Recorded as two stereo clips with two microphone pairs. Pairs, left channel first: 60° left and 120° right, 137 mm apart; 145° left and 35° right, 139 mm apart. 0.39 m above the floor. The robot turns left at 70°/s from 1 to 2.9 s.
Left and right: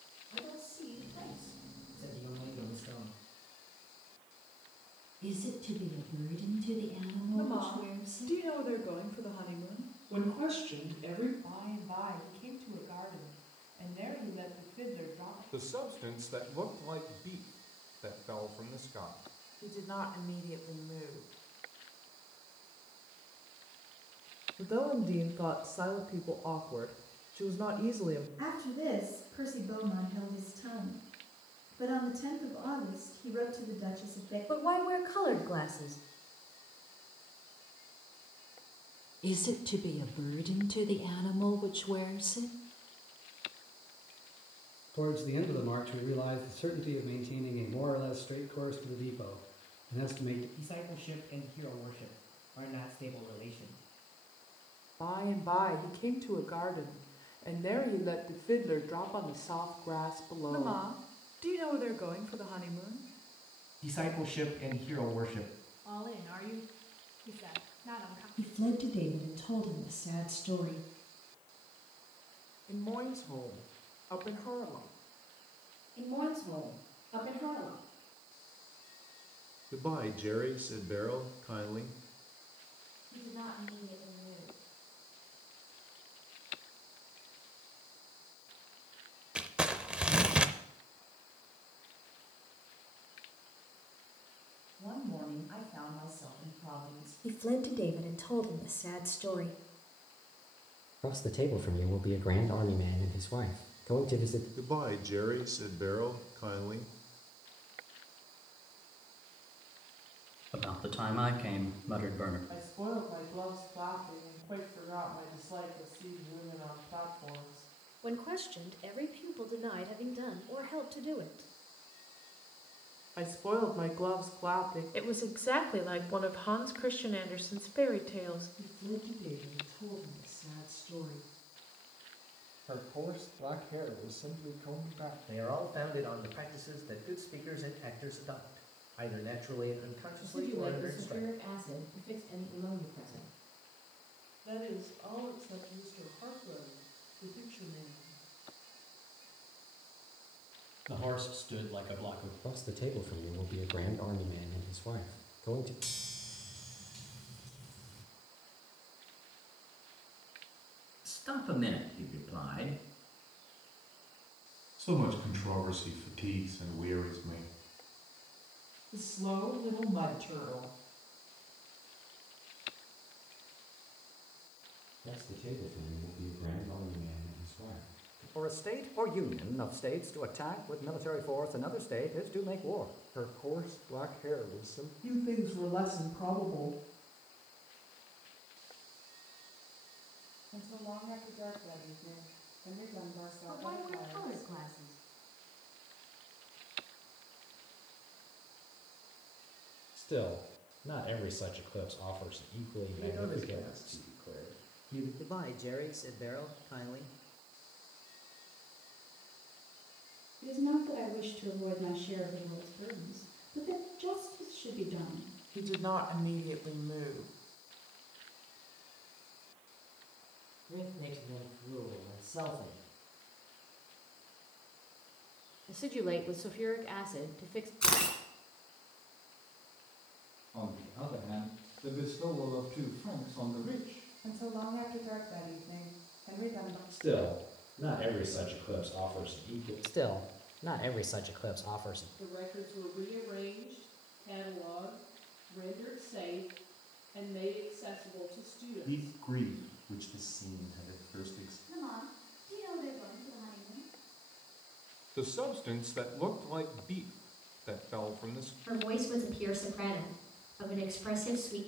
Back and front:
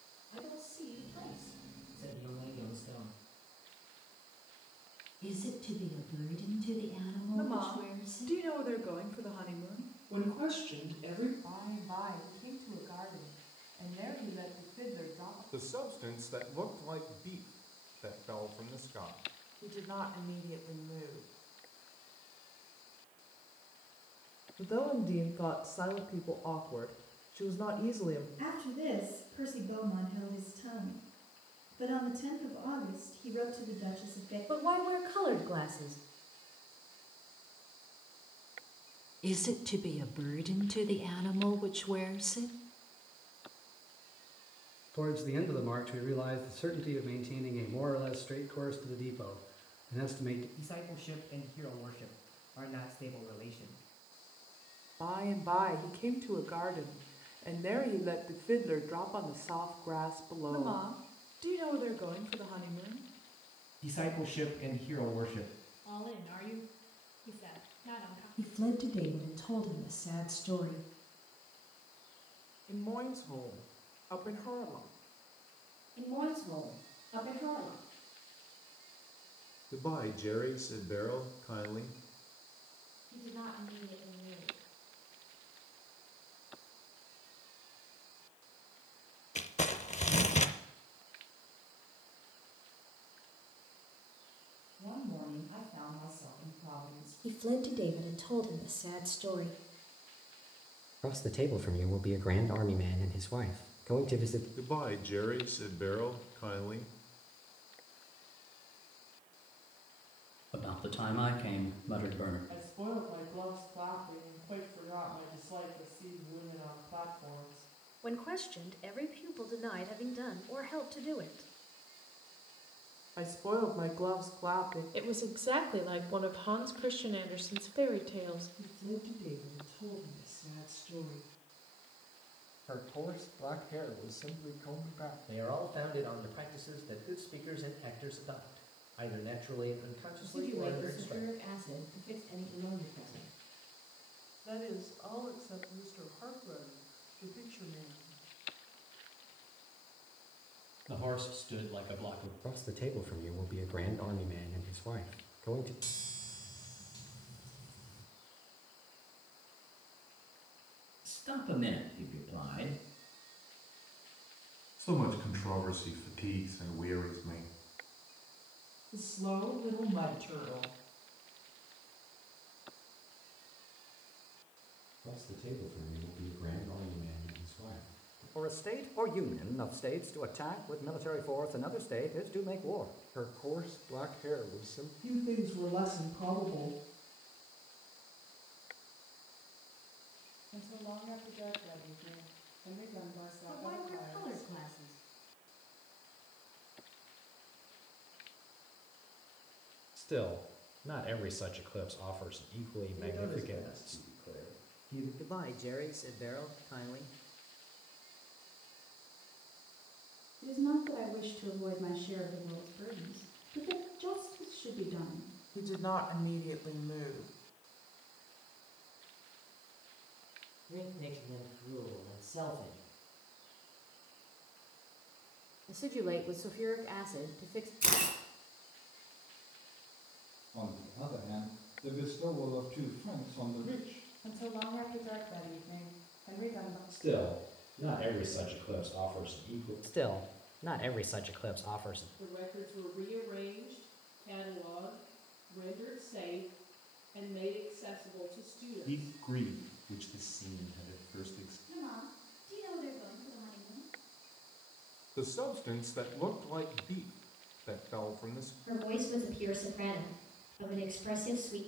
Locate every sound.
0.3 s a man speaking: 105° left, 4.5 m; by 3.2 s 25° right, 4.5 m
5.2 s a woman speaking: 130° right, 3 m
7.3 s a woman speaking: 65° left, 1.3 m
10.1 s a woman speaking: 75° right, 6 m
11.4 s a woman speaking: 95° right, 2.5 m
15.5 s a man speaking: 80° right, 1.2 m
19.6 s a woman speaking: 10° left, 1.6 m
24.6 s a woman speaking: 165° right, 0.8 m
28.4 s a woman speaking: 55° right, 4.5 m
34.5 s a woman speaking: 10° left, 1.5 m
39.2 s a woman speaking: 60° left, 0.9 m
44.9 s a man speaking: 65° left, 1.3 m
50.6 s a man speaking: 90° left, 1.8 m
55.0 s a woman speaking: 25° left, 1.1 m
60.5 s a woman speaking: 50° right, 1.1 m
63.8 s a man speaking: 145° left, 3 m
65.8 s a woman speaking: 175° left, 2.5 m
68.4 s a woman speaking: 90° left, 2 m
72.7 s a woman speaking: 105° left, 1.3 m
76.0 s a woman speaking: 75° right, 6.5 m
79.7 s a man speaking: 175° right, 1.0 m
83.1 s a woman speaking: 80° right, 4 m
89.3 s crumpling: 160° left, 0.5 m
94.8 s a woman speaking: 30° right, 2.5 m
97.2 s a woman speaking: 5° right, 1.3 m
101.0 s a man speaking: 65° left, 0.9 m
104.6 s a man speaking: 150° right, 0.9 m
110.5 s a man speaking: 160° left, 2 m
112.5 s a woman speaking: 65° right, 2.0 m
118.0 s a woman speaking: 130° right, 1.1 m
123.2 s a woman speaking: 55° right, 1.1 m
124.9 s a woman speaking: 10° right, 1.0 m
128.6 s a woman speaking: 40° right, 4 m
132.7 s a man speaking: 155° right, 1.5 m
135.3 s a man speaking: 65° right, 2.0 m
140.2 s a woman speaking: 65° right, 5 m
144.4 s a woman speaking: 115° right, 2.5 m
150.9 s a man speaking: 75° right, 2 m
152.4 s a man speaking: 80° left, 1.2 m
155.8 s a chime: 150° left, 1.4 m
161.1 s a man speaking: 30° right, 3.5 m
164.8 s a man speaking: 145° right, 3 m
168.9 s a woman speaking: 80° right, 5 m
175.0 s a man speaking: 90° right, 5.5 m
178.3 s a man speaking: 105° left, 0.9 m
183.2 s a man speaking: 75° left, 0.9 m
185.0 s a woman speaking: 15° right, 1.9 m
190.5 s a woman speaking: 70° right, 5.5 m
193.5 s a woman speaking: straight behind, 3.5 m
200.0 s a man speaking: 55° left, 1.0 m
203.0 s a man speaking: straight behind, 1.9 m
205.2 s a man speaking: 100° left, 0.8 m
210.4 s a woman speaking: 90° right, 3.5 m
215.6 s a woman speaking: 160° right, 1.6 m
220.7 s a man speaking: 65° right, 3.5 m
225.7 s a woman speaking: 15° right, 0.9 m
227.8 s a camera shutter: 25° right, 2.5 m
230.5 s a man speaking: 40° right, 4.5 m
234.2 s a woman speaking: 165° right, 2 m
236.9 s a man speaking: 40° right, 5.5 m
239.8 s a man speaking: 80° left, 0.9 m
242.2 s a woman speaking: 55° right, 6 m
248.8 s a man speaking: 115° left, 2 m
251.7 s a woman speaking: 50° right, 3.5 m
255.2 s a man speaking: 170° left, 1.1 m
258.7 s a woman speaking: 30° right, 4.5 m